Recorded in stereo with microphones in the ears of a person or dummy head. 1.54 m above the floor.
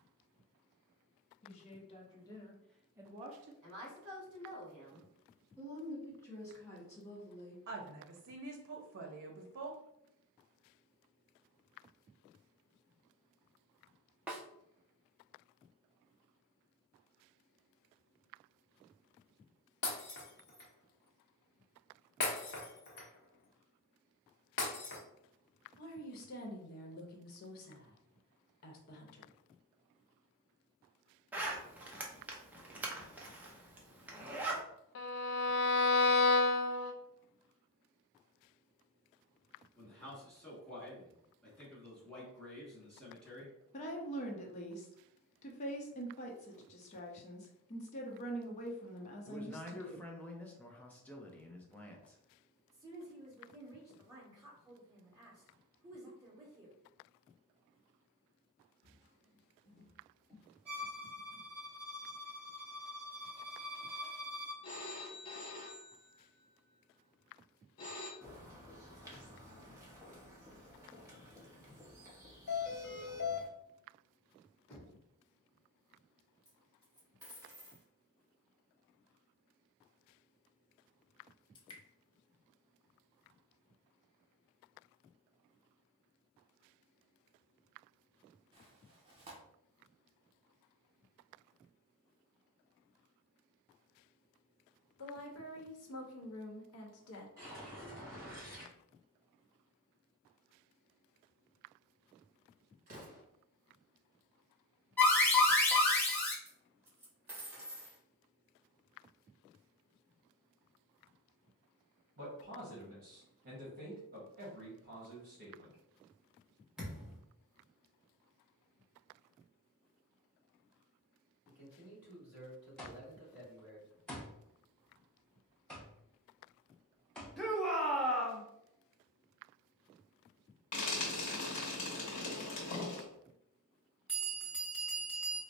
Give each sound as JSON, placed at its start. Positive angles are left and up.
{"t": 1.4, "sound": "a woman speaking", "side_deg": 35, "distance_m": 1.1}
{"t": 3.6, "sound": "a woman speaking", "side_deg": -25, "distance_m": 2.0}
{"t": 5.6, "sound": "a woman speaking", "side_deg": 15, "distance_m": 1.4}
{"t": 7.7, "sound": "a woman speaking", "side_deg": -65, "distance_m": 0.5}
{"t": 14.3, "sound": "a snare drum", "side_deg": -5, "distance_m": 0.5}
{"t": 19.8, "sound": "breaking glass", "side_deg": 50, "distance_m": 1.0}
{"t": 25.8, "sound": "a woman speaking", "side_deg": 50, "distance_m": 0.9}
{"t": 31.3, "sound": "a zipper", "side_deg": -10, "distance_m": 0.6}
{"t": 35.0, "sound": "a violin", "side_deg": 65, "distance_m": 0.5}
{"t": 39.8, "sound": "a man speaking", "side_deg": 5, "distance_m": 1.7}
{"t": 43.7, "sound": "a woman speaking", "side_deg": 35, "distance_m": 0.7}
{"t": 49.3, "sound": "a man speaking", "side_deg": 10, "distance_m": 0.6}
{"t": 52.7, "sound": "a woman speaking", "side_deg": -15, "distance_m": 1.7}
{"t": 58.8, "sound": "footsteps", "side_deg": 15, "distance_m": 1.9}
{"t": 60.6, "sound": "a violin", "side_deg": -5, "distance_m": 1.8}
{"t": 64.6, "sound": "a phone ringing", "side_deg": 25, "distance_m": 0.5}
{"t": 68.2, "sound": "a bird", "side_deg": -15, "distance_m": 0.9}
{"t": 72.5, "sound": "a doorbell", "side_deg": 50, "distance_m": 0.8}
{"t": 74.7, "sound": "knocking", "side_deg": 10, "distance_m": 1.2}
{"t": 76.5, "sound": "a dropped coin", "side_deg": -15, "distance_m": 2.0}
{"t": 81.5, "sound": "dripping", "side_deg": 30, "distance_m": 0.6}
{"t": 88.5, "sound": "tearing paper", "side_deg": -25, "distance_m": 0.8}
{"t": 95.0, "sound": "a woman speaking", "side_deg": 80, "distance_m": 0.9}
{"t": 97.4, "sound": "a whoosh", "side_deg": -15, "distance_m": 1.9}
{"t": 102.9, "sound": "an explosion", "side_deg": -40, "distance_m": 1.7}
{"t": 105.0, "sound": "an alarm", "side_deg": 10, "distance_m": 0.7}
{"t": 106.5, "sound": "a dropped coin", "side_deg": -15, "distance_m": 1.7}
{"t": 112.2, "sound": "a man speaking", "side_deg": -50, "distance_m": 1.2}
{"t": 116.8, "sound": "a thud", "side_deg": -5, "distance_m": 0.9}
{"t": 121.5, "sound": "a man speaking", "side_deg": -5, "distance_m": 1.9}
{"t": 122.8, "sound": "an alarm clock", "side_deg": 5, "distance_m": 0.7}
{"t": 127.4, "sound": "a shout", "side_deg": 0, "distance_m": 0.8}
{"t": 130.7, "sound": "frying", "side_deg": 35, "distance_m": 0.9}
{"t": 134.1, "sound": "a bell", "side_deg": -5, "distance_m": 1.1}